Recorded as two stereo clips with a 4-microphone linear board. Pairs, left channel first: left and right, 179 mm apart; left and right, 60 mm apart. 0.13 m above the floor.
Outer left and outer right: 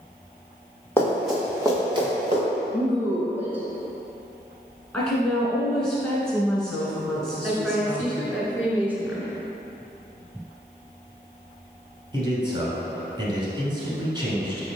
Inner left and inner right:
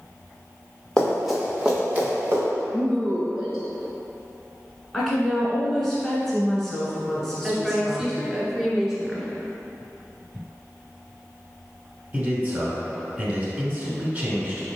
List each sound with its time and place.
1.0 s running footsteps: 15° left (ahead or behind), 1.6 m; by 2.4 s 40° right (ahead or behind), 2.5 m
2.7 s a woman speaking: 10° right (ahead or behind), 1.6 m
4.9 s a woman speaking: 5° left (ahead or behind), 1.3 m
7.4 s a woman speaking: 5° right (ahead or behind), 1.2 m
12.1 s a man speaking: 25° right (ahead or behind), 1.2 m